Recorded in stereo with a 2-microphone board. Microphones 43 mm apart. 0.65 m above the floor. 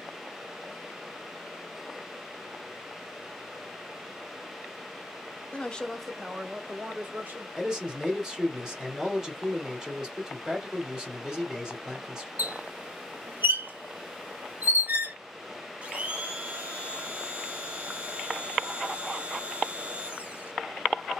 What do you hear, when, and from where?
5.5 s a woman speaking: 30° left (ahead or behind), 0.8 m; by 7.5 s 45° right (ahead or behind), 1.2 m
7.6 s a man speaking: 10° right (ahead or behind), 2.0 m
12.4 s a squeak: 45° right (ahead or behind), 0.6 m
15.8 s a blender: 35° right (ahead or behind), 1.0 m